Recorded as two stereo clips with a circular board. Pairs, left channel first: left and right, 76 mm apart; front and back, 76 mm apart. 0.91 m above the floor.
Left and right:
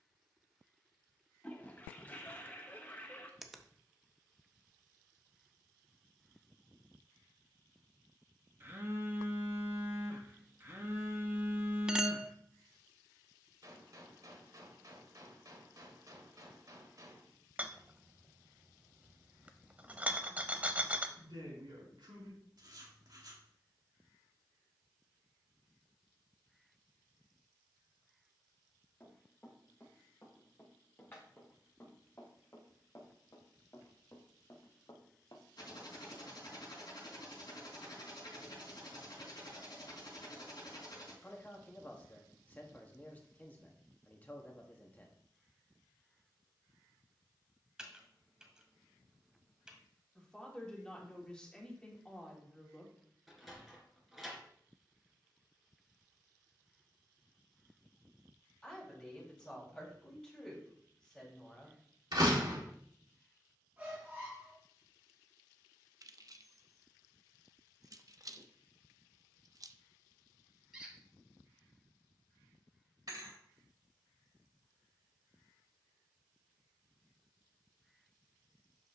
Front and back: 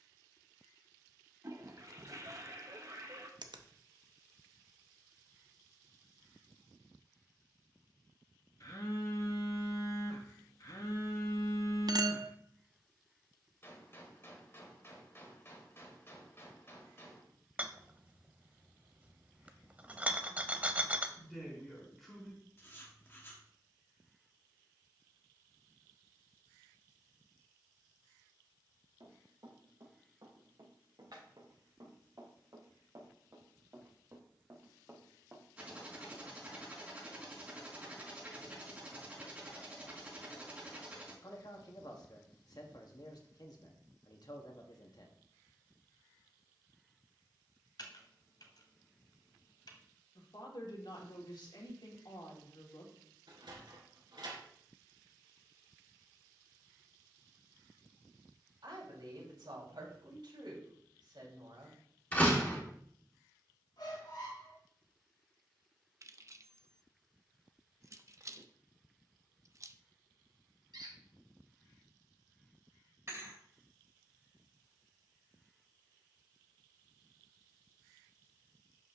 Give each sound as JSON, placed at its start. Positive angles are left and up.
{"t": 1.4, "sound": "a toilet flushing", "azimuth_deg": 155, "distance_m": 1.0}
{"t": 3.4, "sound": "a finger snap", "azimuth_deg": 180, "distance_m": 0.7}
{"t": 8.6, "sound": "a phone buzzing", "azimuth_deg": -35, "distance_m": 1.2}
{"t": 11.9, "sound": "a clink", "azimuth_deg": -170, "distance_m": 0.6}
{"t": 13.6, "sound": "a gunshot", "azimuth_deg": -55, "distance_m": 1.5}
{"t": 17.6, "sound": "a rattle", "azimuth_deg": -135, "distance_m": 0.7}
{"t": 21.2, "sound": "a man speaking", "azimuth_deg": -90, "distance_m": 4.0}
{"t": 22.6, "sound": "writing", "azimuth_deg": -60, "distance_m": 1.7}
{"t": 29.0, "sound": "running footsteps", "azimuth_deg": 160, "distance_m": 5.0}
{"t": 35.6, "sound": "typing on a keyboard", "azimuth_deg": 110, "distance_m": 5.0}
{"t": 41.2, "sound": "a man speaking", "azimuth_deg": 25, "distance_m": 1.4}
{"t": 47.8, "sound": "typing on a keyboard", "azimuth_deg": -10, "distance_m": 1.4}
{"t": 50.1, "sound": "a woman speaking", "azimuth_deg": 10, "distance_m": 2.0}
{"t": 53.3, "sound": "a sliding door", "azimuth_deg": 180, "distance_m": 2.5}
{"t": 58.6, "sound": "a woman speaking", "azimuth_deg": 165, "distance_m": 4.5}
{"t": 62.1, "sound": "a door slam", "azimuth_deg": -65, "distance_m": 1.9}
{"t": 63.8, "sound": "a squeak", "azimuth_deg": -25, "distance_m": 3.5}
{"t": 66.0, "sound": "keys jangling", "azimuth_deg": -130, "distance_m": 0.5}
{"t": 70.7, "sound": "a squeak", "azimuth_deg": -175, "distance_m": 2.5}
{"t": 73.1, "sound": "a thud", "azimuth_deg": -125, "distance_m": 2.0}